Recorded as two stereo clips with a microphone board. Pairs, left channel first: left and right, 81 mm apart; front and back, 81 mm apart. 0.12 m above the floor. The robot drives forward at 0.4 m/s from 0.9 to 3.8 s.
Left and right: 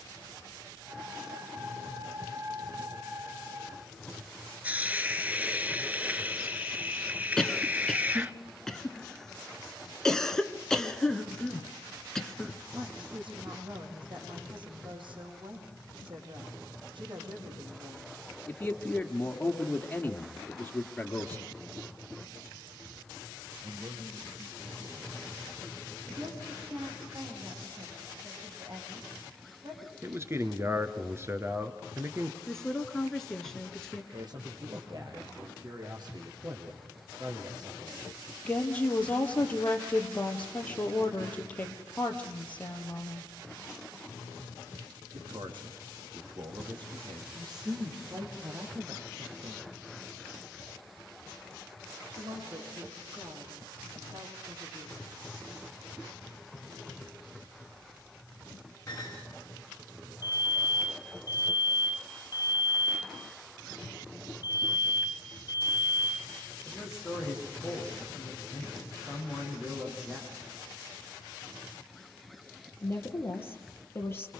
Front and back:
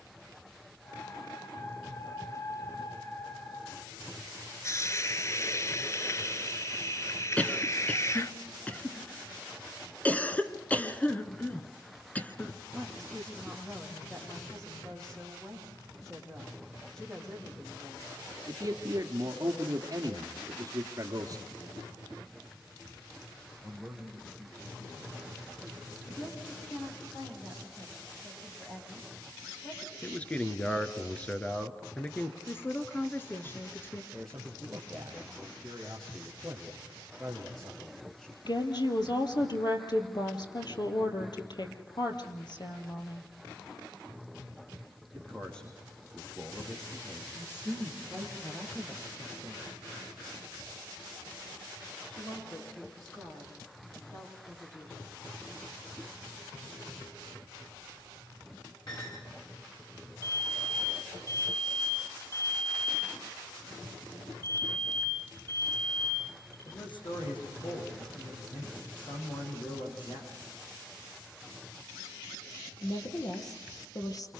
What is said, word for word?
If he appeared more open with anyone, it was with Fragoso. It was getting dark when we set out, and again, this little conversation between there was something to look at. Curiosity was plenty. Genji was also directed by special order to take part in the ceremony. Of course, with all of its soon, quite cut off about something. She wanted to describe self-preservation. When your story is told, don't you think someone will object? Nevertheless, it was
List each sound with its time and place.
4.6 s a hiss: 30° right, 0.5 m
7.4 s a cough: 20° left, 1.2 m
12.7 s a woman speaking: 80° right, 6 m
18.5 s a man speaking: 165° left, 1.6 m
23.6 s a man speaking: 70° right, 5 m
26.1 s a woman speaking: 45° right, 8 m
30.0 s a man speaking: 60° right, 1.5 m
32.5 s a woman speaking: 15° left, 1.4 m
34.1 s a man speaking: 90° right, 3 m
38.5 s a woman speaking: 20° left, 2.5 m
45.1 s a man speaking: 80° right, 6 m
47.3 s a woman speaking: 60° right, 4 m
52.1 s a woman speaking: 55° right, 9.5 m
58.9 s a clink: 35° left, 8.5 m
60.2 s a fire alarm: 55° left, 8 m
66.7 s a man speaking: 5° right, 7.5 m
72.8 s a woman speaking: 35° left, 3 m